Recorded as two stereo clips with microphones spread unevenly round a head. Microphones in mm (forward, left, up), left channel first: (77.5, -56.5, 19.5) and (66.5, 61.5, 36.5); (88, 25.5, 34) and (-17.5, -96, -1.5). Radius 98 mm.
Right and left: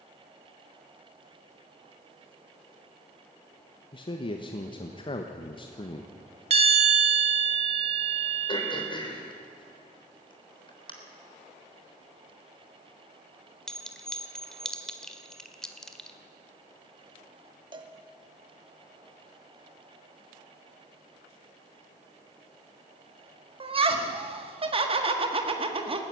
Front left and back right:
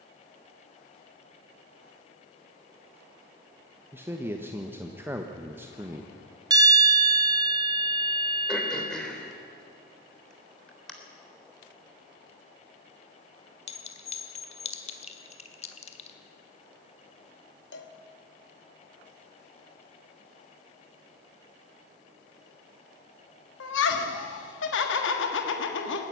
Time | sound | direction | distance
3.9 | a man speaking | 70° right | 1.3 m
6.5 | a bell | 155° left | 2 m
8.5 | throat clearing | 40° right | 3.5 m
13.7 | a clink | straight ahead | 1.8 m
17.7 | a cowbell | 45° left | 1.7 m
23.6 | laughter | 50° left | 1.8 m